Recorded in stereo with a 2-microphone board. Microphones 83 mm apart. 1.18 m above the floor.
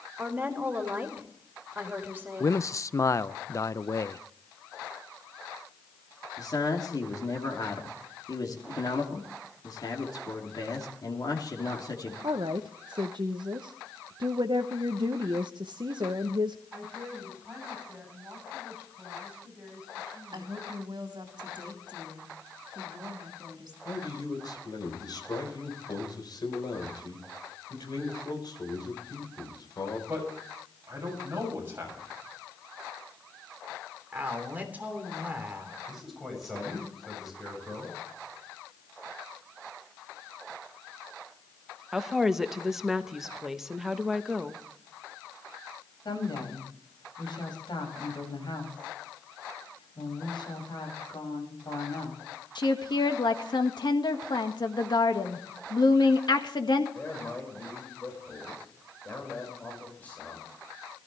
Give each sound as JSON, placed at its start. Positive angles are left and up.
{"t": 0.2, "sound": "a woman speaking", "side_deg": -15, "distance_m": 2.5}
{"t": 2.4, "sound": "a man speaking", "side_deg": 40, "distance_m": 0.5}
{"t": 6.4, "sound": "a man speaking", "side_deg": 55, "distance_m": 2.5}
{"t": 12.2, "sound": "a woman speaking", "side_deg": -70, "distance_m": 0.8}
{"t": 16.7, "sound": "a woman speaking", "side_deg": -15, "distance_m": 9.0}
{"t": 20.3, "sound": "a woman speaking", "side_deg": -65, "distance_m": 3.5}
{"t": 23.9, "sound": "a man speaking", "side_deg": 55, "distance_m": 4.0}
{"t": 30.1, "sound": "a man speaking", "side_deg": -30, "distance_m": 7.0}
{"t": 34.1, "sound": "a man speaking", "side_deg": -20, "distance_m": 3.0}
{"t": 35.9, "sound": "a man speaking", "side_deg": 0, "distance_m": 8.0}
{"t": 41.9, "sound": "a woman speaking", "side_deg": -5, "distance_m": 1.1}
{"t": 46.0, "sound": "a woman speaking", "side_deg": 65, "distance_m": 6.5}
{"t": 52.5, "sound": "a woman speaking", "side_deg": 65, "distance_m": 1.7}
{"t": 57.0, "sound": "a man speaking", "side_deg": 20, "distance_m": 5.5}